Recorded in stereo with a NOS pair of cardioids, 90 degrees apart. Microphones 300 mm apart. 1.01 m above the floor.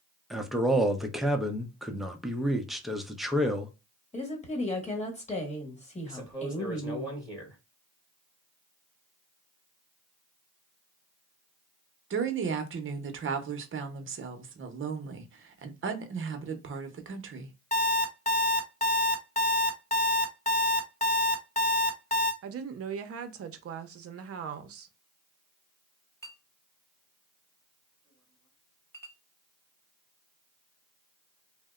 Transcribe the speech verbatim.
After all, the cabin could not be reached, as the trail It is a pity I cannot stay and see how Suppose there angry is no you one are. here. During the afternoon, the travelers found themselves in a lonely and uninhabited part of the country. I didn't know you had such glasses in the house.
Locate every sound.
0.3 s a man speaking: straight ahead, 0.6 m
4.1 s a woman speaking: 20° left, 1.3 m
6.1 s a man speaking: 10° left, 1.1 m
12.1 s a woman speaking: 40° right, 0.8 m
17.7 s an alarm clock: 20° left, 1.4 m
22.4 s a woman speaking: 50° right, 0.6 m
26.2 s a clink: 10° left, 1.1 m